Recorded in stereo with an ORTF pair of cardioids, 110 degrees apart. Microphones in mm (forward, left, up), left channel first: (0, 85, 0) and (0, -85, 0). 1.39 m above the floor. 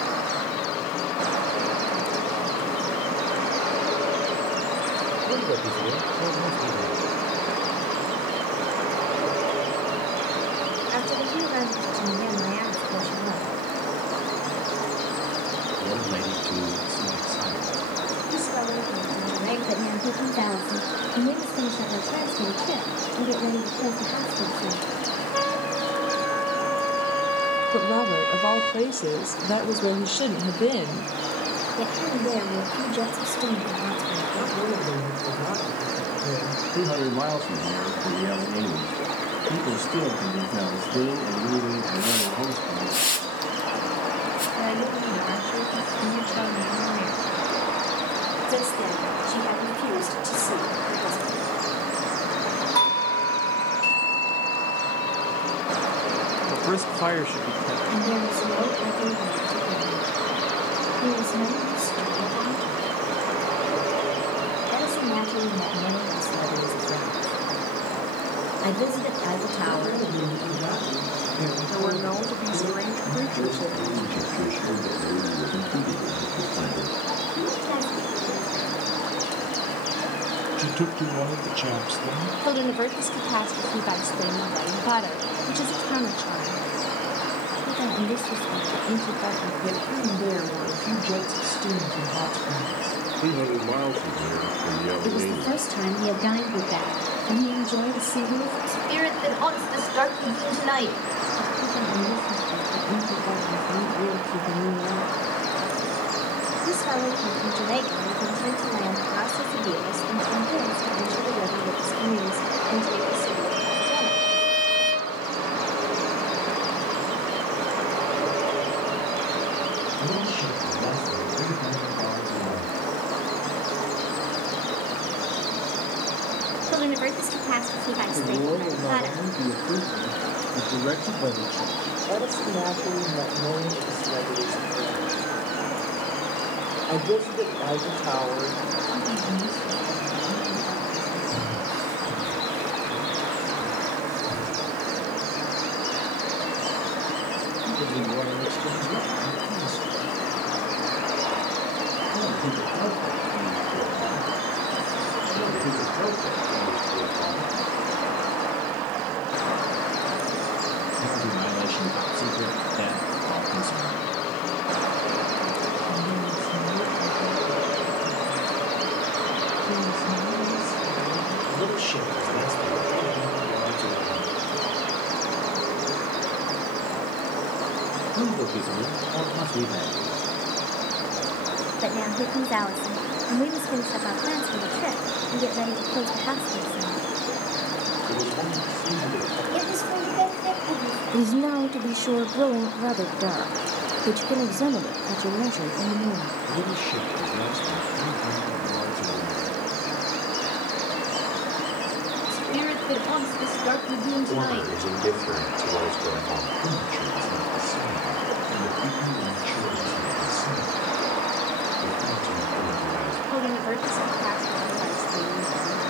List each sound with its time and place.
5.3 s a man speaking: 35° right, 0.8 m
10.9 s a woman speaking: 60° right, 0.8 m
15.8 s a man speaking: 10° right, 1.8 m
18.3 s a woman speaking: 65° left, 2.5 m
19.7 s a woman speaking: 45° left, 0.9 m
25.3 s a trumpet: 5° left, 1.0 m
27.7 s a woman speaking: 35° left, 0.8 m
31.8 s a woman speaking: 5° right, 1.4 m
34.3 s a woman speaking: 15° left, 1.9 m
36.8 s a man speaking: 15° right, 1.4 m
42.0 s a hiss: 60° left, 0.9 m
44.6 s a woman speaking: 70° left, 0.9 m
48.5 s a woman speaking: 65° left, 2.5 m
52.8 s a doorbell: 20° left, 1.5 m
56.5 s a man speaking: 15° left, 0.5 m
57.9 s a woman speaking: 5° left, 1.4 m
64.7 s a woman speaking: 65° left, 1.4 m
69.7 s a woman speaking: 70° left, 3.5 m
71.7 s a woman speaking: 15° left, 1.1 m
73.0 s a man speaking: 65° left, 3 m
77.3 s a woman speaking: 70° left, 3.5 m
80.6 s a man speaking: 45° right, 1.0 m
82.5 s a woman speaking: 25° left, 0.9 m
87.7 s a woman speaking: 25° left, 0.7 m
89.6 s a woman speaking: 5° right, 1.9 m
93.2 s a man speaking: 70° right, 0.7 m
95.0 s a woman speaking: 55° left, 1.7 m
98.7 s a woman speaking: 5° right, 2.0 m
101.6 s a woman speaking: 55° left, 1.0 m
106.7 s a woman speaking: 5° left, 1.5 m
113.5 s a violin: 45° left, 2 m
120.0 s a man speaking: 65° left, 3 m
126.7 s a woman speaking: 65° right, 0.7 m
128.2 s a man speaking: 20° left, 1.5 m
132.1 s a woman speaking: 5° left, 1.8 m
138.9 s a woman speaking: 50° left, 2.5 m
141.3 s breathing: 20° left, 1.1 m
147.7 s a man speaking: 45° left, 2 m
152.1 s a man speaking: 65° left, 3 m
155.3 s a man speaking: 70° left, 3.5 m
161.0 s a man speaking: 55° left, 1.4 m
165.9 s a woman speaking: 65° left, 0.6 m
171.5 s a man speaking: 65° left, 2.5 m
178.2 s a man speaking: 50° left, 1.6 m
181.8 s a woman speaking: 10° left, 0.9 m
188.1 s a man speaking: 55° left, 2.5 m
189.5 s a woman speaking: 45° right, 1.0 m
191.1 s a woman speaking: 20° right, 0.5 m
196.5 s a man speaking: 70° left, 0.8 m
202.3 s a woman speaking: 45° left, 2 m
204.3 s a man speaking: 15° left, 1.9 m
206.6 s a man speaking: 65° left, 3 m
213.3 s a woman speaking: 15° right, 0.9 m